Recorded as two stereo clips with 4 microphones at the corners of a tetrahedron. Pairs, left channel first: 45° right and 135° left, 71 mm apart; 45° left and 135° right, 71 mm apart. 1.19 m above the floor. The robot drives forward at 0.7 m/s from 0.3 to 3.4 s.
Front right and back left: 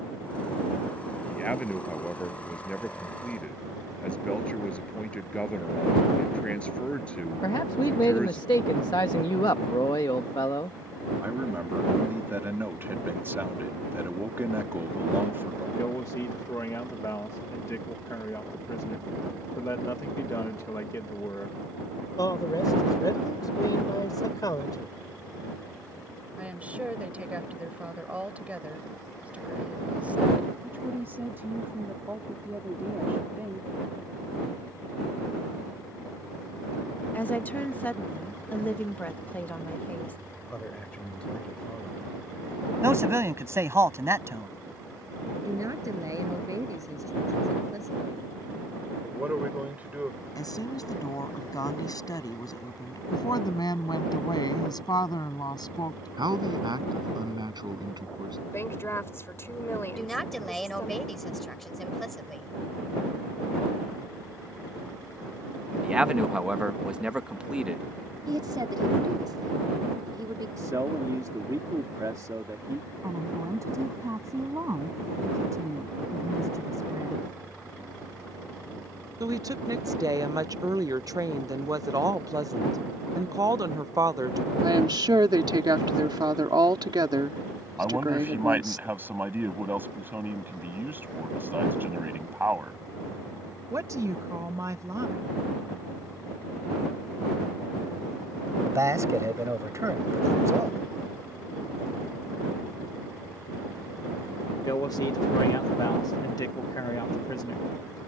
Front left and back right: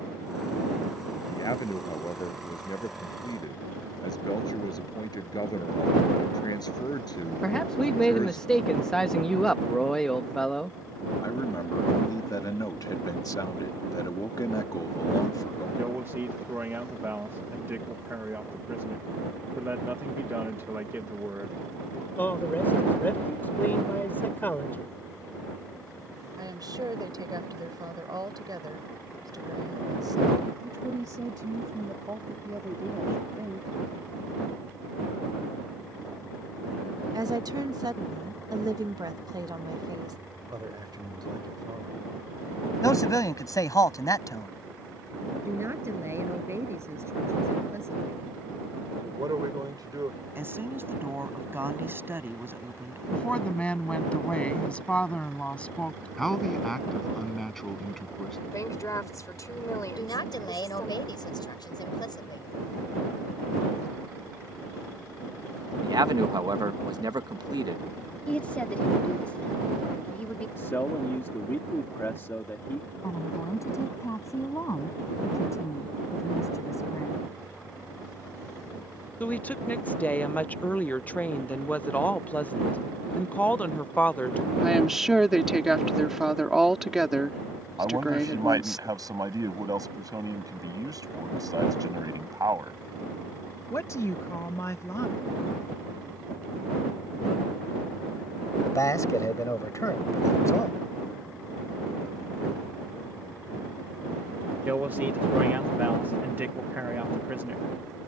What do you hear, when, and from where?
1.3 s a man speaking: 25° left; by 8.4 s 30° left
7.4 s a man speaking: 35° right
11.2 s a man speaking: 75° left
15.8 s a man speaking: 80° right
22.2 s a man speaking: 15° right
26.4 s a woman speaking: 155° right
30.6 s a woman speaking: 165° right
37.1 s a woman speaking: 110° right
40.5 s a man speaking: 120° right
42.8 s a man speaking: 85° left
45.5 s a woman speaking: 175° left
49.0 s a man speaking: 160° right
50.4 s a woman speaking: 75° right
53.1 s a woman speaking: 25° right
56.2 s a man speaking: 130° left
58.5 s a woman speaking: 5° left
60.0 s a woman speaking: 40° left
65.8 s a man speaking: 150° right
68.3 s a woman speaking: 115° left
70.6 s a man speaking: 100° left
73.0 s a woman speaking: 90° left
79.2 s a woman speaking: 110° left
84.6 s a woman speaking: 140° left
87.8 s a man speaking: 165° right
93.7 s a woman speaking: 90° left
98.6 s a man speaking: 90° left
104.7 s a man speaking: 70° right